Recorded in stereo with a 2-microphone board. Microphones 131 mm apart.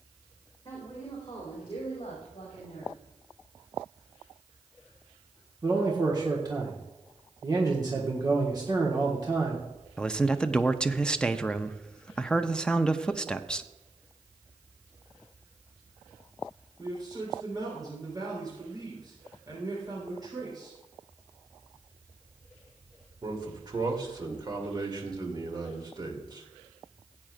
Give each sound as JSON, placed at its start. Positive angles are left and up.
{"t": 0.7, "sound": "a woman speaking", "side_deg": 25, "distance_m": 3.5}
{"t": 5.6, "sound": "a man speaking", "side_deg": -30, "distance_m": 1.3}
{"t": 10.0, "sound": "a man speaking", "side_deg": 5, "distance_m": 0.5}
{"t": 16.8, "sound": "a man speaking", "side_deg": -30, "distance_m": 3.0}
{"t": 23.2, "sound": "a man speaking", "side_deg": -30, "distance_m": 2.0}